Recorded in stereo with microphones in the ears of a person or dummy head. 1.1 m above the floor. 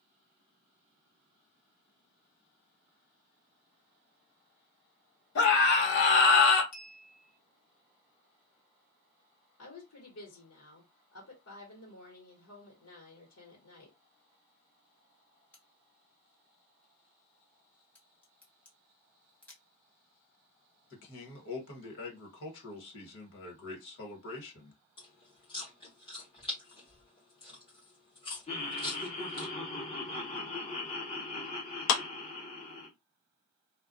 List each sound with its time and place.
5.3 s a scream: 60° left (ahead or behind), 1.3 m
6.7 s a clink: 55° left (ahead or behind), 1.1 m
9.6 s a woman speaking: 80° left, 1.2 m
15.5 s a crack: 15° left (ahead or behind), 0.9 m
20.9 s a man speaking: 70° left (ahead or behind), 1.3 m
25.0 s chewing: 20° left (ahead or behind), 1.0 m
28.5 s laughter: 30° left (ahead or behind), 1.0 m
31.9 s a clap: 65° left (ahead or behind), 0.6 m